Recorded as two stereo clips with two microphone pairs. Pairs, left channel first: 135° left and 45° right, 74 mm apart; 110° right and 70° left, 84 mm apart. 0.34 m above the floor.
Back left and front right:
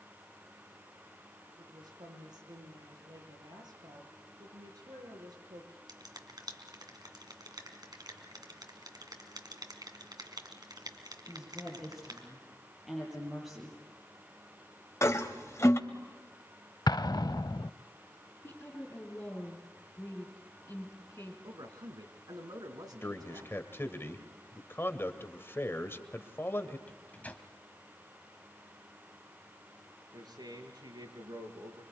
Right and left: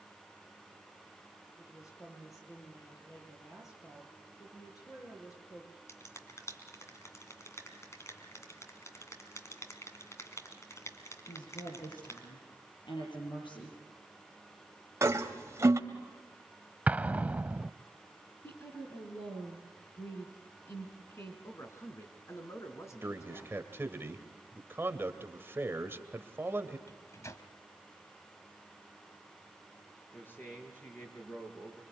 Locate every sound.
1.6 s a woman speaking: 60° right, 8.5 m
5.9 s a finger snap: 60° right, 2.5 m
11.3 s a woman speaking: 135° right, 7 m
15.0 s a toilet flushing: 110° left, 1.4 m
16.9 s an explosion: 140° left, 0.5 m
18.4 s a woman speaking: 175° right, 7 m
21.4 s a man speaking: 60° right, 3 m
23.0 s a man speaking: 110° left, 1.7 m
26.9 s a microwave: 160° right, 1.4 m
30.1 s a man speaking: 45° right, 5 m